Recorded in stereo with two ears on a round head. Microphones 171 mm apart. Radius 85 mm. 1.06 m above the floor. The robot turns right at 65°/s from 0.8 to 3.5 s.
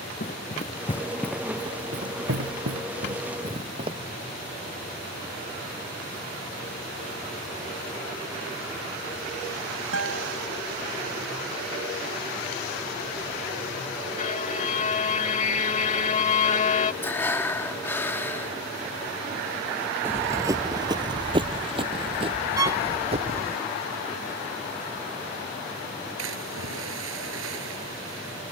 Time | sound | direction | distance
0.2 | running footsteps | 40° left (ahead or behind) | ?
9.9 | a guitar | 80° right | ?
14.2 | a violin | 40° left (ahead or behind) | ?
17.0 | breathing | 10° left (ahead or behind) | ?
20.1 | running footsteps | 10° right (ahead or behind) | ?
22.6 | a violin | 20° right (ahead or behind) | ?
26.2 | a splash | 80° right | ?